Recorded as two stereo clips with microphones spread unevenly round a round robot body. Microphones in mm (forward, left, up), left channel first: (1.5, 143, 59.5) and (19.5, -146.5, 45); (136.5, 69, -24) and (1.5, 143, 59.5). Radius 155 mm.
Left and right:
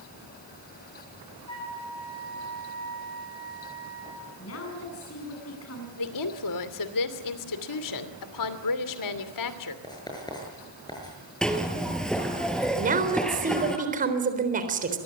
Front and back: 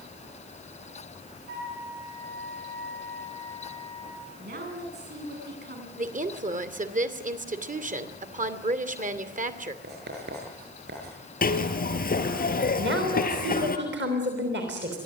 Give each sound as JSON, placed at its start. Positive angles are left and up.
{"t": 1.5, "sound": "a flute", "azimuth_deg": 165, "distance_m": 8.0}
{"t": 4.4, "sound": "a woman speaking", "azimuth_deg": 140, "distance_m": 9.0}
{"t": 6.0, "sound": "a woman speaking", "azimuth_deg": 110, "distance_m": 3.0}
{"t": 9.8, "sound": "writing", "azimuth_deg": 170, "distance_m": 7.0}
{"t": 11.4, "sound": "a zipper", "azimuth_deg": 5, "distance_m": 2.5}
{"t": 12.8, "sound": "a woman speaking", "azimuth_deg": -150, "distance_m": 3.5}